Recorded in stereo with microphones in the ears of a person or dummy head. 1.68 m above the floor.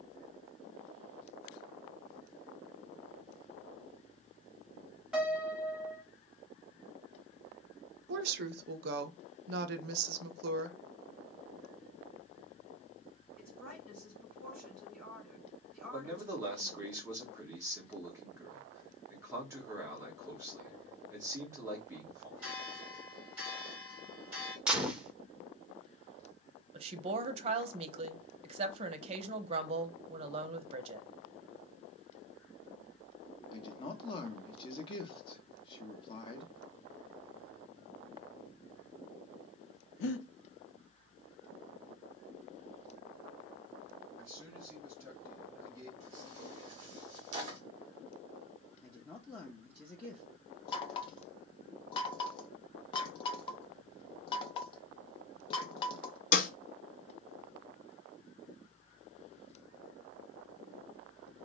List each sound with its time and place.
5.1 s a piano: centre (ahead or behind), 1.2 m
8.1 s a woman speaking: 70° right (ahead or behind), 0.6 m
13.4 s a woman speaking: centre (ahead or behind), 2 m
15.9 s a man speaking: 10° right (ahead or behind), 1.5 m
22.4 s a bell: 5° right (ahead or behind), 2 m
24.7 s a gunshot: 10° right (ahead or behind), 0.7 m
26.7 s a woman speaking: 40° right (ahead or behind), 0.7 m
33.5 s a woman speaking: 30° left (ahead or behind), 0.9 m
40.0 s breathing: 75° left (ahead or behind), 0.7 m
44.2 s a man speaking: 15° right (ahead or behind), 0.9 m
46.0 s tearing paper: 35° right (ahead or behind), 1.7 m
48.8 s a woman speaking: 5° left (ahead or behind), 0.7 m
50.7 s knocking: 25° left (ahead or behind), 0.6 m
56.3 s a snare drum: 50° left (ahead or behind), 0.9 m